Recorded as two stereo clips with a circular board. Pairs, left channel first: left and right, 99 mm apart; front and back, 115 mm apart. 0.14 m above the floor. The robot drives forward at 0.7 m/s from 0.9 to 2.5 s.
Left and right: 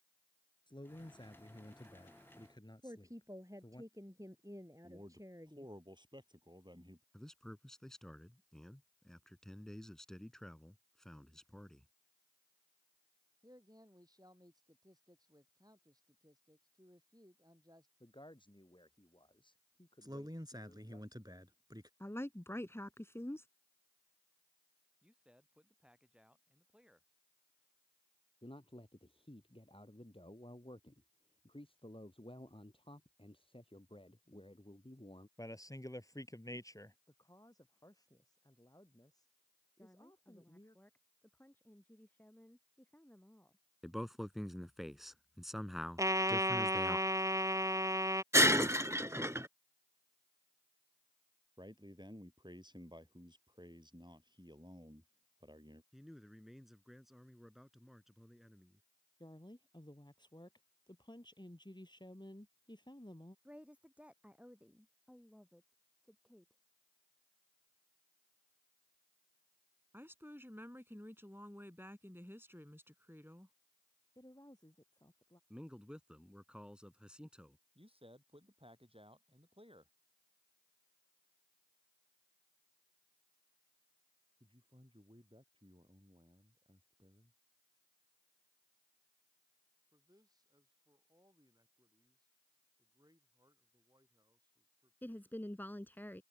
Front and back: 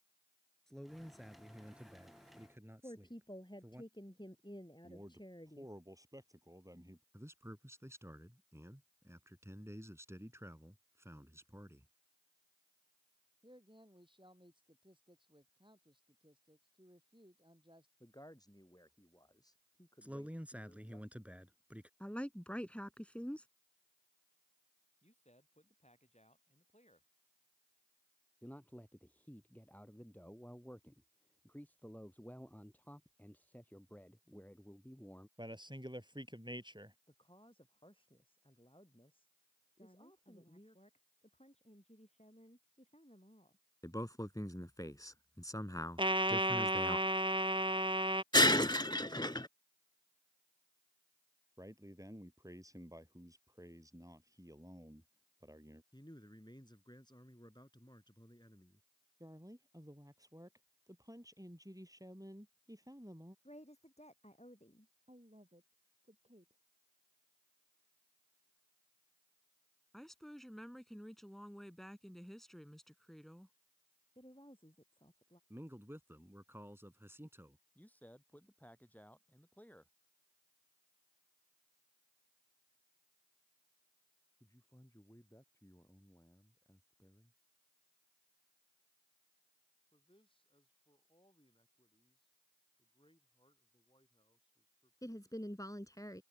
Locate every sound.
0.7 s a man speaking: 85° left; by 3.8 s 115° left
2.8 s a woman speaking: 40° right
4.8 s a man speaking: 125° right
7.1 s a man speaking: 170° left
13.4 s a man speaking: 135° right
18.0 s a man speaking: 55° left
20.0 s a man speaking: 105° right
22.0 s a woman speaking: 65° left
25.0 s a man speaking: 10° right
28.4 s a man speaking: 75° left
35.4 s a man speaking: 140° left
37.1 s a woman speaking: 40° left
39.8 s a woman speaking: 20° left
43.8 s a man speaking: 5° right
46.0 s a trumpet: 145° right
48.3 s breaking glass: 35° right
51.6 s a man speaking: 125° right
55.9 s a man speaking: 5° right
59.2 s a woman speaking: 125° left
63.5 s a woman speaking: 10° right
65.1 s a woman speaking: straight behind
69.9 s a woman speaking: 80° right
74.2 s a woman speaking: 40° left
75.5 s a man speaking: 155° right
77.8 s a man speaking: 75° right
84.4 s a man speaking: 65° right
89.9 s a man speaking: 40° right
95.0 s a woman speaking: 35° left